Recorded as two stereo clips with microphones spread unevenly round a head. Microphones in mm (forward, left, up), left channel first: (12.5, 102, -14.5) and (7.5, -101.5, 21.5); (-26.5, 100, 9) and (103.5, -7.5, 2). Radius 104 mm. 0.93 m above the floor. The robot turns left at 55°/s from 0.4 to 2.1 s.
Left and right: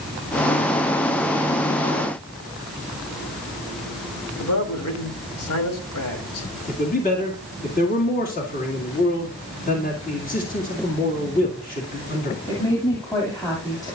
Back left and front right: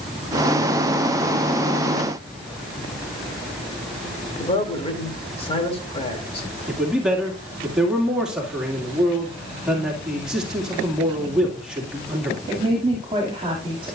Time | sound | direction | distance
4.4 | a man speaking | 85° left | 3 m
6.7 | a man speaking | 45° left | 2 m
12.5 | a woman speaking | 20° left | 2.5 m